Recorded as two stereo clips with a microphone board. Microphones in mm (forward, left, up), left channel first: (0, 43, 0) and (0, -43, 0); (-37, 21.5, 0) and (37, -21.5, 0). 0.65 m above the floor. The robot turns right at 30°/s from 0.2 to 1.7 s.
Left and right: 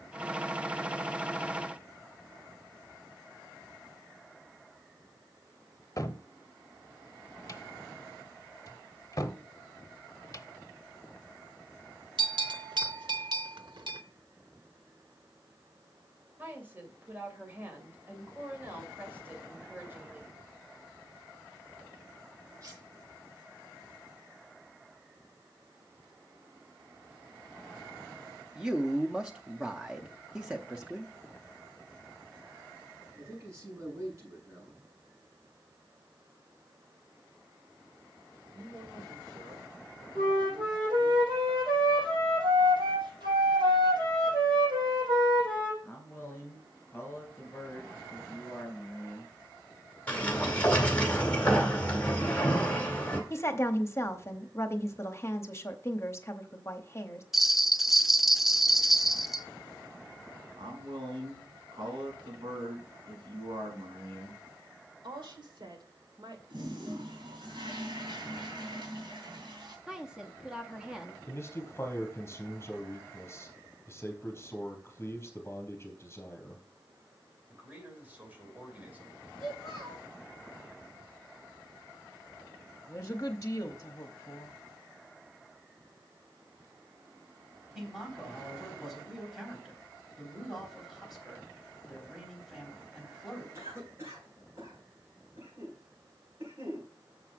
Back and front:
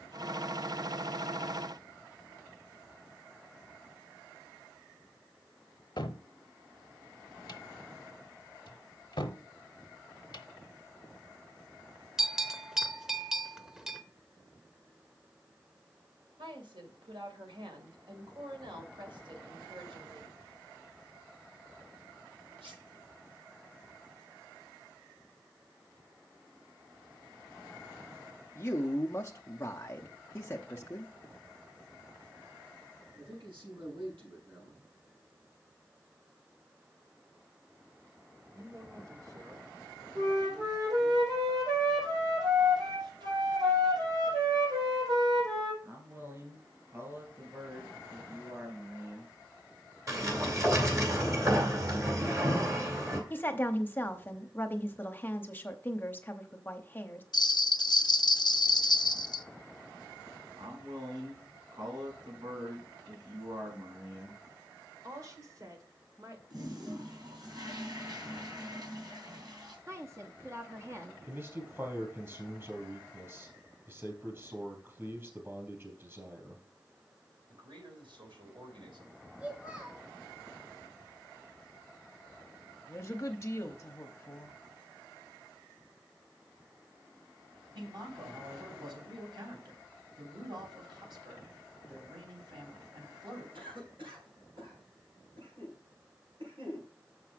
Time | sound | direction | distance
6.0 | a cupboard door | 135° left | 0.7 m
12.2 | a bell | 115° right | 0.7 m
16.4 | a woman speaking | 25° right | 2.5 m
22.6 | cutlery clinking | 40° right | 5 m
28.6 | a man speaking | 165° right | 0.6 m
33.2 | a man speaking | 35° right | 6.5 m
38.5 | a man speaking | 65° right | 2 m
40.1 | a flute | 60° right | 5 m
45.8 | a man speaking | 25° left | 3.5 m
50.1 | a sliding door | 20° left | 2 m
53.3 | a woman speaking | 105° left | 0.9 m
57.3 | a bell | 175° right | 0.5 m
60.6 | a man speaking | 65° right | 4.5 m
65.0 | a woman speaking | 75° right | 2.0 m
66.5 | a toilet flushing | 65° right | 3 m
69.9 | a woman speaking | 15° right | 1.0 m
71.3 | a man speaking | 30° left | 3 m
77.5 | a man speaking | 20° right | 3.5 m
79.4 | a child speaking | 95° right | 3 m
82.9 | a woman speaking | 115° left | 0.8 m
87.8 | a man speaking | straight ahead | 3.5 m
93.5 | a cough | 35° right | 6.5 m